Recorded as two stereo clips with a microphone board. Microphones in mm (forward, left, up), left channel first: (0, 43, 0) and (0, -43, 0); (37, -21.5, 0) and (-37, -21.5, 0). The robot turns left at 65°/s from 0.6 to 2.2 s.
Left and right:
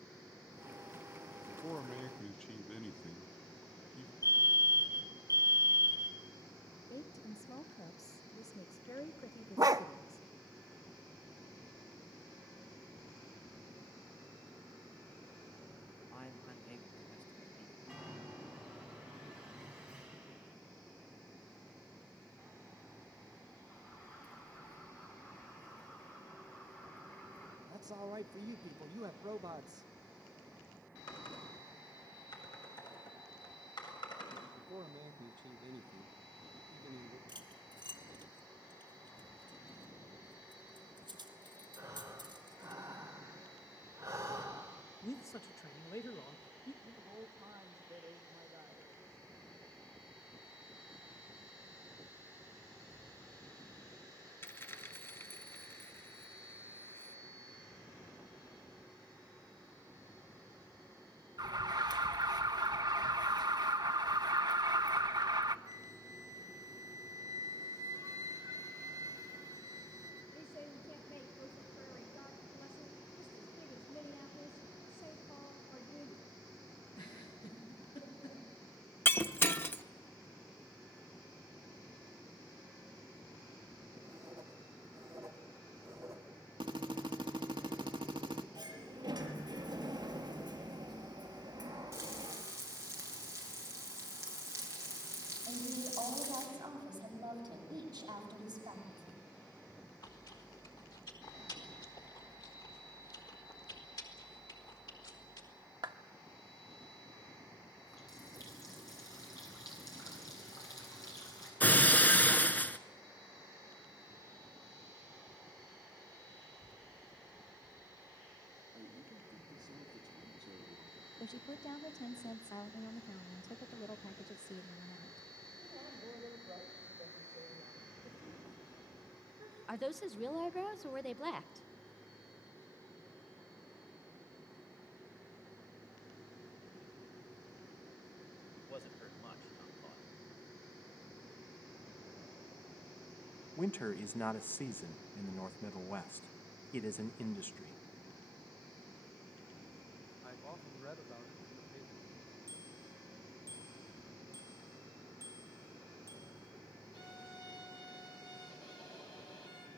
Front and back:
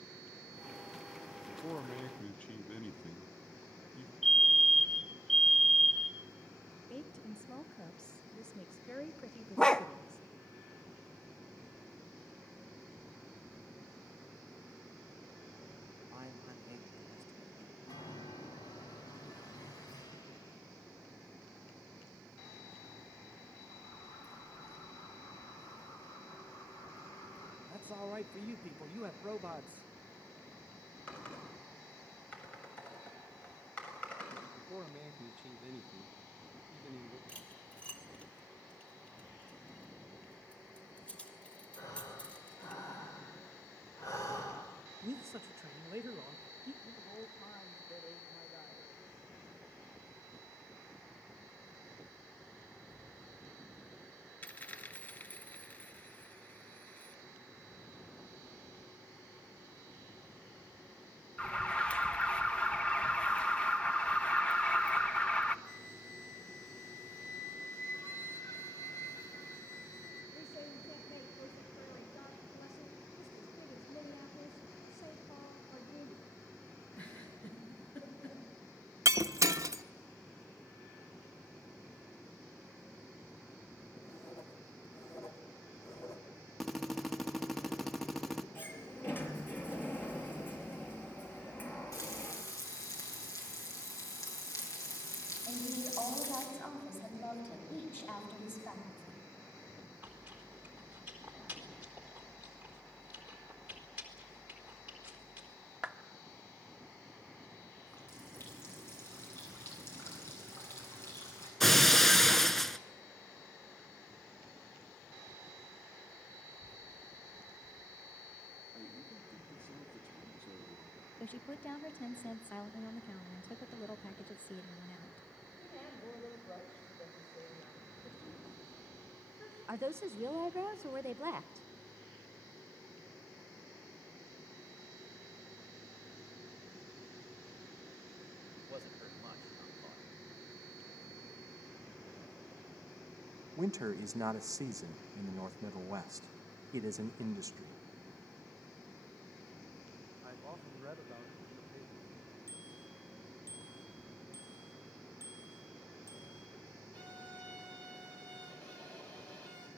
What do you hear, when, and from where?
1.5 s a man speaking: 70° left, 0.7 m; by 4.1 s 25° left, 0.7 m
4.2 s a fire alarm: 85° left, 1.8 m
6.9 s a woman speaking: 75° left, 0.9 m
9.6 s a dog barking: 75° right, 0.6 m
16.1 s a man speaking: 160° left, 1.1 m
17.8 s a chime: 10° right, 4.5 m
23.7 s an alarm: 20° left, 7 m
27.7 s a man speaking: 115° right, 0.8 m
31.1 s typing on a keyboard: 70° left, 7 m
34.6 s a man speaking: 105° right, 0.7 m
37.3 s cutlery clinking: 75° right, 3 m
41.8 s breathing: 35° right, 3.5 m
45.0 s a man speaking: 135° left, 1.2 m
46.8 s a woman speaking: 45° right, 1.6 m
52.9 s a cupboard door: 30° right, 8.5 m
54.4 s a dropped coin: 50° left, 1.3 m
61.4 s an alarm: 70° right, 1.0 m
65.7 s a flute: 40° right, 3.5 m
70.3 s a woman speaking: 35° left, 2.5 m
76.9 s a giggle: 65° left, 6 m
79.0 s breaking glass: 150° left, 1.0 m
84.0 s writing: 40° right, 2.5 m
86.6 s a drill: 90° right, 1.3 m
88.5 s a sliding door: 55° right, 4.5 m
91.9 s frying: 35° right, 7.5 m
95.5 s a woman speaking: 60° right, 7.5 m
100.0 s chewing: 110° left, 4 m
105.8 s a clap: 105° right, 1.4 m
107.8 s a running tap: 50° left, 8.5 m
111.6 s breaking glass: 80° left, 1.0 m
116.5 s a child speaking: 75° right, 4.5 m
118.7 s a man speaking: 70° right, 2 m
121.2 s a woman speaking: 60° left, 1.1 m
125.6 s a woman speaking: 55° right, 4 m
129.7 s a woman speaking: straight behind, 0.6 m
138.6 s a man speaking: 145° left, 1.8 m
143.6 s a man speaking: 155° left, 0.7 m
150.2 s a man speaking: 155° left, 0.9 m
152.5 s a bicycle bell: 40° right, 4 m
156.9 s a violin: 65° left, 6.5 m